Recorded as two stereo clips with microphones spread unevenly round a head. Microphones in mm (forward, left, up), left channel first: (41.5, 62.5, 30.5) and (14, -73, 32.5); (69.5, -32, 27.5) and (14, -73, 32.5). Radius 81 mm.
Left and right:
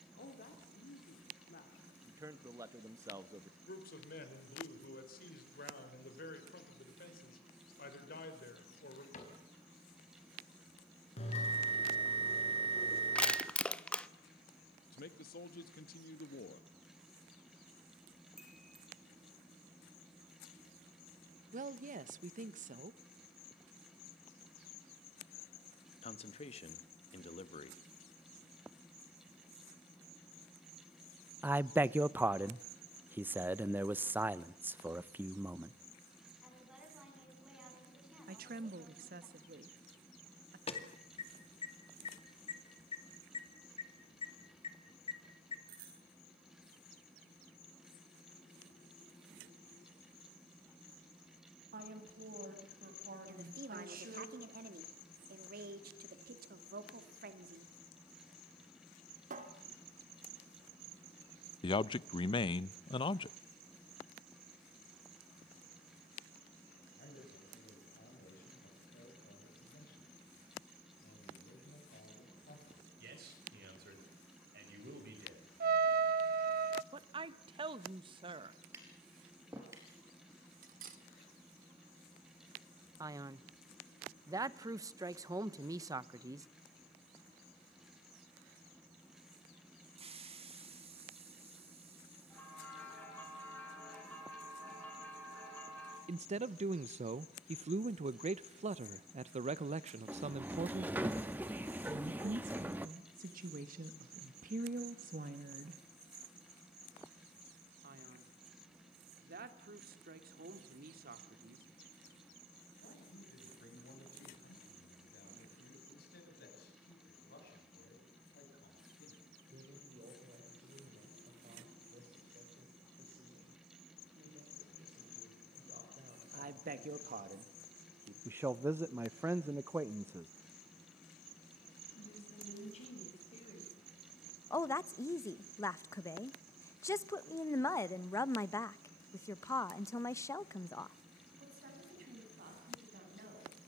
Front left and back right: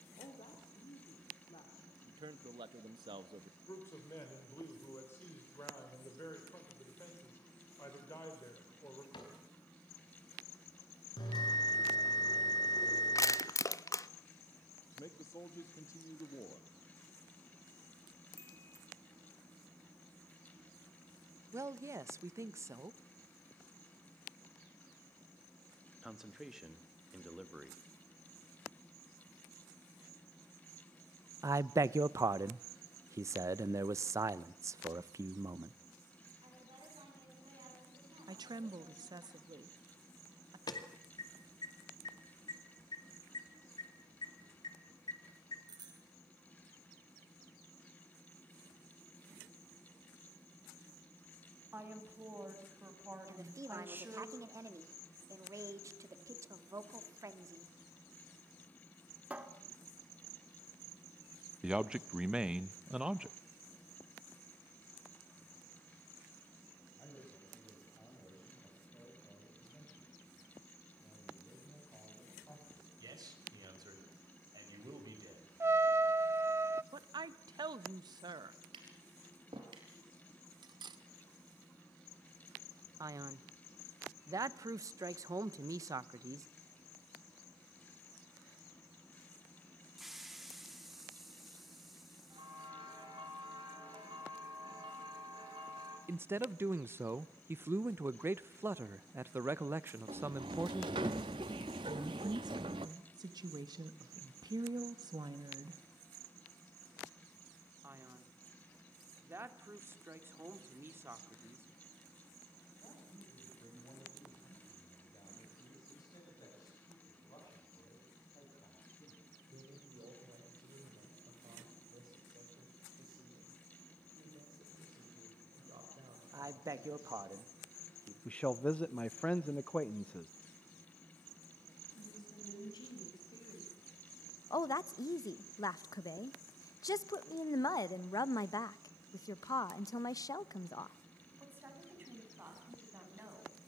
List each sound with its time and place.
0.1 s a woman speaking: 65° left, 2.5 m
2.0 s a man speaking: 170° right, 0.9 m
3.7 s a man speaking: 105° left, 4.5 m
9.1 s a cupboard door: 45° left, 5 m
11.2 s a bell: 35° left, 7 m
13.2 s crushing: 5° right, 0.9 m
14.9 s a man speaking: 95° left, 1.1 m
18.4 s a chime: 15° right, 4.5 m
21.5 s a woman speaking: 100° right, 0.9 m
26.0 s a man speaking: 130° left, 1.1 m
31.4 s a man speaking: 175° right, 0.6 m
36.4 s a woman speaking: 175° left, 9 m
38.3 s a woman speaking: 125° right, 1.0 m
40.7 s an alarm: 35° left, 2.5 m
45.7 s a bicycle bell: 130° right, 8 m
51.7 s a woman speaking: 85° right, 5 m
53.3 s a woman speaking: 100° right, 2.5 m
59.3 s a cupboard door: 75° right, 2.5 m
61.6 s a man speaking: 135° left, 0.5 m
67.0 s a man speaking: 115° left, 6.5 m
73.0 s a man speaking: 120° right, 5.5 m
75.6 s a trumpet: 90° right, 0.7 m
76.9 s a woman speaking: 155° right, 1.0 m
78.7 s tapping: 175° right, 3 m
80.6 s cutlery clinking: 140° right, 1.7 m
83.0 s a man speaking: 160° right, 0.8 m
90.0 s a hiss: 55° right, 2.5 m
92.3 s a bell: 160° left, 4 m
96.1 s a man speaking: 95° right, 0.6 m
100.1 s a sliding door: straight behind, 0.7 m
101.9 s a woman speaking: 125° right, 1.3 m
107.8 s a man speaking: 90° right, 2 m
112.8 s a man speaking: 90° left, 8.5 m
119.5 s a man speaking: 145° right, 5 m
126.3 s a man speaking: 105° right, 1.9 m
128.2 s a man speaking: 30° right, 0.5 m
131.9 s a woman speaking: 35° left, 7 m
134.5 s a woman speaking: 10° left, 0.7 m
141.4 s a woman speaking: 85° right, 9 m